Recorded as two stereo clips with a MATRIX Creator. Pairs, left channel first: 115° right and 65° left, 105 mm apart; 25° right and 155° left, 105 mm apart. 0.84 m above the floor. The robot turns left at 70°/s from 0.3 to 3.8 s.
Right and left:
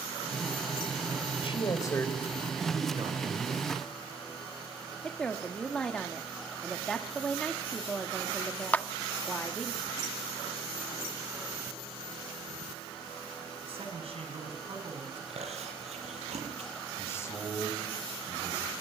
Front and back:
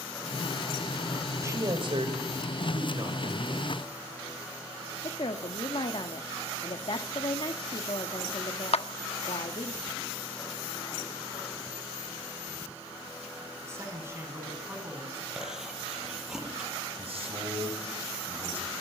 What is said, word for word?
She answered, "No." If there was a new light on it, and if that's the way nice people are going to look at it, why we...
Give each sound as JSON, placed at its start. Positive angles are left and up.
{"t": 1.4, "sound": "a man speaking", "azimuth_deg": -135, "distance_m": 3.5}
{"t": 5.0, "sound": "a woman speaking", "azimuth_deg": -30, "distance_m": 1.6}
{"t": 8.7, "sound": "a clap", "azimuth_deg": -40, "distance_m": 0.9}
{"t": 13.6, "sound": "a man speaking", "azimuth_deg": 90, "distance_m": 7.0}
{"t": 15.3, "sound": "chewing", "azimuth_deg": 75, "distance_m": 6.5}
{"t": 17.0, "sound": "a man speaking", "azimuth_deg": 180, "distance_m": 6.0}